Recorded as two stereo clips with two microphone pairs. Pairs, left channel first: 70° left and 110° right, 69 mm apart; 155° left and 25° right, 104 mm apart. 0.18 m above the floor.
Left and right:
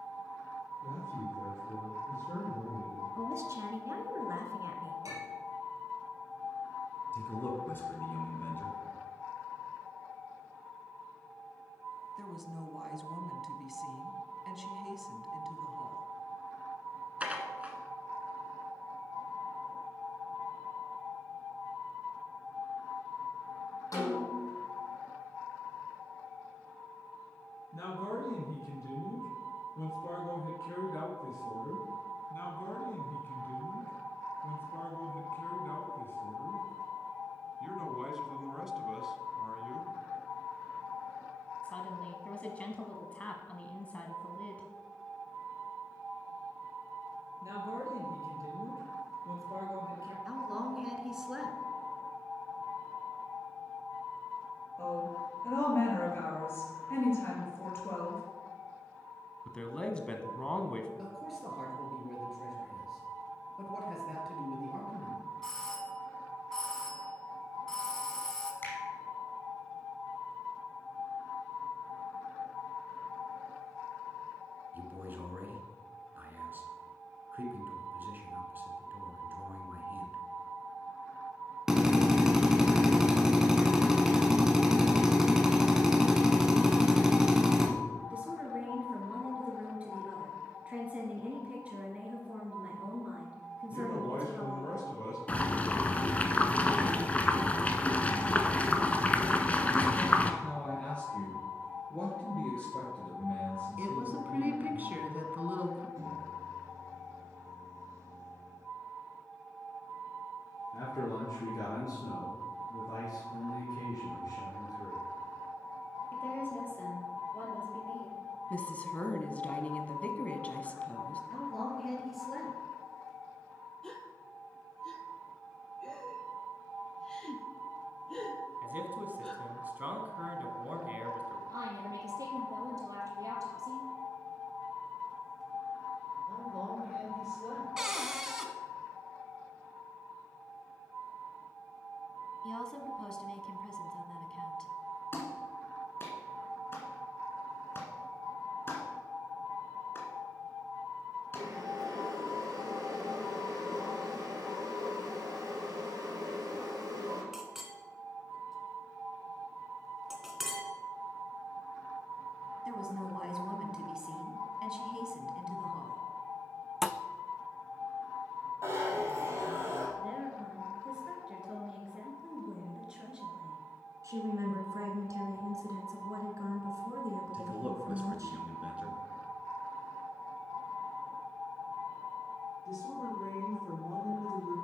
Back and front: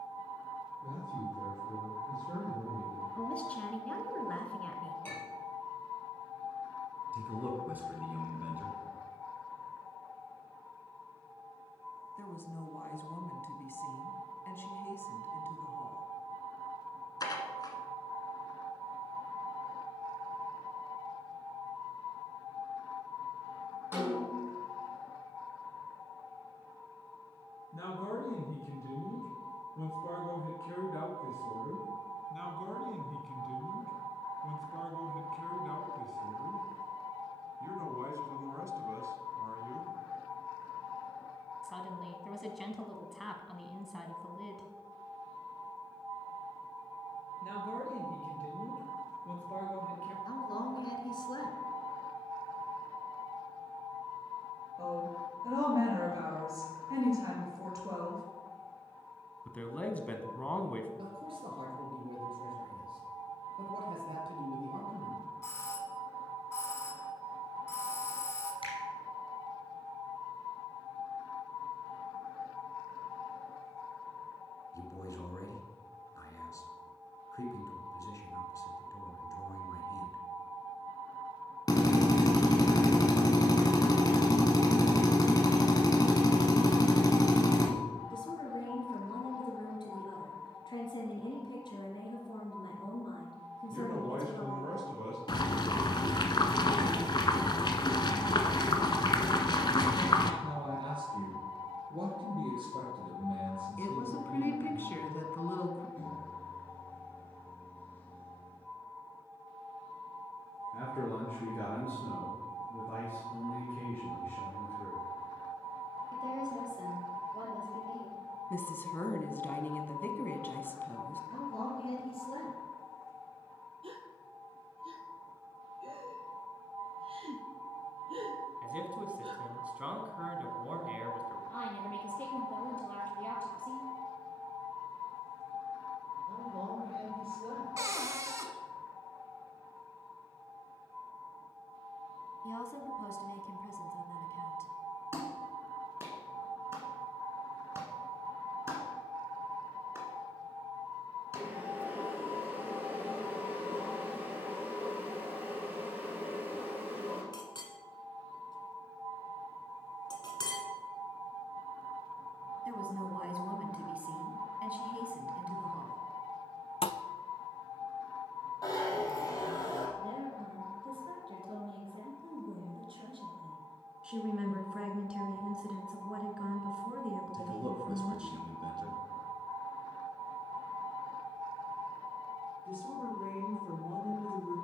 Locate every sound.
0.8 s a man speaking: 30° left, 3 m
3.1 s a woman speaking: 130° right, 1.9 m
5.0 s a clink: 135° right, 3.5 m
7.1 s a man speaking: 35° left, 1.6 m
12.2 s a woman speaking: 170° left, 1.1 m
17.2 s dishes clattering: 170° right, 1.5 m
23.9 s a snare drum: 40° left, 5 m
27.7 s a man speaking: 100° left, 2.5 m
32.3 s a man speaking: 65° left, 1.3 m
37.6 s a man speaking: 35° right, 1.4 m
41.6 s a woman speaking: 60° left, 1.2 m
47.4 s a man speaking: 130° right, 4 m
50.2 s a woman speaking: 170° left, 1.7 m
54.8 s a woman speaking: 25° left, 4 m
59.5 s a man speaking: 110° left, 1.0 m
61.0 s a man speaking: 20° right, 3 m
65.4 s a doorbell: 145° left, 1.6 m
68.6 s a finger snap: 125° left, 5.5 m
74.7 s a man speaking: 160° right, 1.9 m
81.7 s a drill: 175° left, 1.6 m
88.1 s a woman speaking: 175° right, 2.5 m
93.7 s a man speaking: 30° left, 4.5 m
95.3 s boiling: 135° left, 0.9 m
100.4 s a man speaking: 5° right, 3.5 m
103.8 s a woman speaking: 150° right, 1.4 m
106.0 s a microwave: 135° right, 2 m
110.7 s a man speaking: 85° left, 2.5 m
116.1 s a woman speaking: 10° left, 4 m
118.5 s a woman speaking: 110° left, 1.1 m
121.3 s a woman speaking: 160° left, 3 m
123.8 s a gasp: 10° right, 1.5 m
128.6 s a man speaking: 85° right, 1.4 m
131.5 s a woman speaking: 135° right, 4 m
136.3 s a woman speaking: 25° right, 4.5 m
137.8 s a cupboard door: 35° right, 1.1 m
142.4 s a woman speaking: 140° left, 1.2 m
145.1 s a clap: 30° left, 2 m
151.3 s boiling: 95° right, 2.5 m
157.3 s a clink: 170° left, 1.5 m
162.7 s a woman speaking: 60° right, 1.5 m
166.8 s a thud: 170° left, 0.5 m
168.6 s a zipper: 155° right, 2.5 m
170.0 s a woman speaking: 35° right, 3 m
174.0 s a woman speaking: 105° right, 2.5 m
177.3 s a man speaking: 45° right, 2 m
182.7 s a woman speaking: 45° left, 4.5 m